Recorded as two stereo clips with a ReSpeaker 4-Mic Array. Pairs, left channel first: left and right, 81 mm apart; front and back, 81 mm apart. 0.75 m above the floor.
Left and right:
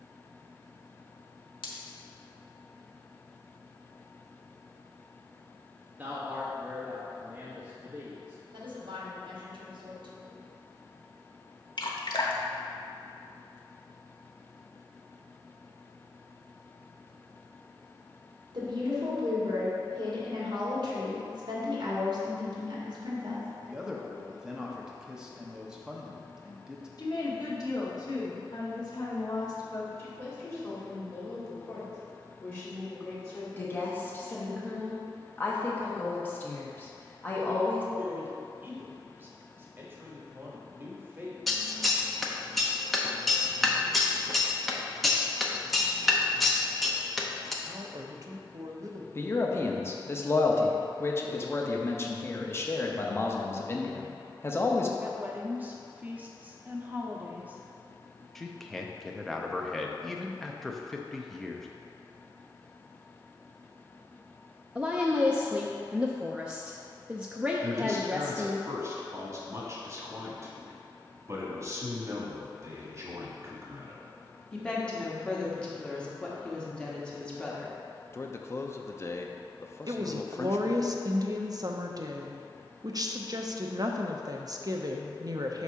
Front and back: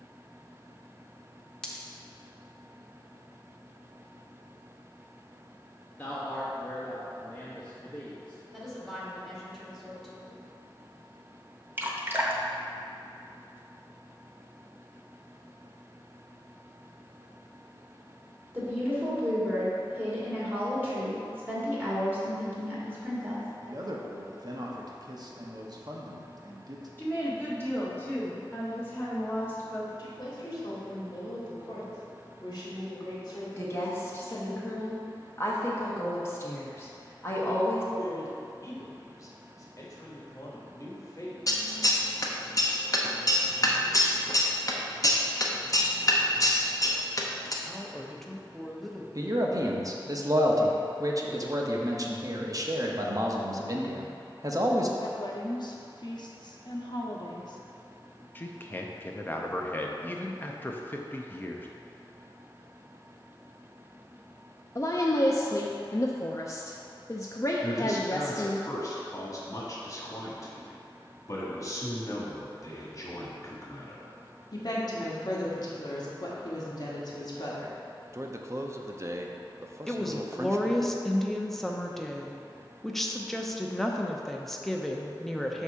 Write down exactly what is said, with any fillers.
Thou art where thou commandest to be. That is divine as you translate to. The beautiful bluebird, hid in a hollow tree, spent the hours in thinking of his princess. The other bird then offered to kiss and rose fundament, and did. She made a good deal, too, out of his having lost both. She placed herself in the middle of the court, where she made a great circle. The guest, said the colonel. I think I'll go upstairs. I always. World evildoers is entering upon a new phase. How are the two poor little... The Europeans, this loyalty, which, it is worthy of mention here, is shared by the Moslems of India, has always... At weddings, feasts, and holidays. She can't get it out of her head, even after fifty years. A lion lay asleep in the forest, his great head resting... Their disappearance at first caused much disquietude, but it was soon known that they had joined Cucuretta. He begged to know further particulars of what he was indebted to his brother. Toward the close of the day, the fussy little Frenchman... It was a glorious Indian summer day, which suggested nothing of Thanksgiving near at hand.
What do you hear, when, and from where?
1.6 s a dropped coin: 80° left, 0.9 m
6.0 s a man speaking: 45° right, 1.1 m
8.5 s a woman speaking: 95° right, 1.9 m
11.8 s dripping: 115° left, 0.8 m
18.5 s a woman speaking: 115° right, 2.5 m
23.6 s a man speaking: 170° right, 1.0 m
27.0 s a woman speaking: 60° left, 1.7 m
30.0 s a woman speaking: 35° left, 2.5 m
33.6 s a woman speaking: 40° left, 1.2 m
37.9 s a man speaking: 35° right, 1.3 m
41.5 s scissors: straight ahead, 0.7 m
47.6 s a man speaking: 90° right, 0.7 m
49.1 s a man speaking: 145° left, 0.8 m
55.0 s a woman speaking: 25° right, 0.9 m
58.4 s a man speaking: 5° left, 0.6 m
64.8 s a woman speaking: 20° right, 0.5 m
67.6 s a man speaking: 45° right, 1.4 m
74.5 s a woman speaking: 15° left, 1.4 m
78.1 s a man speaking: 135° left, 0.6 m
79.9 s a woman speaking: 85° right, 0.6 m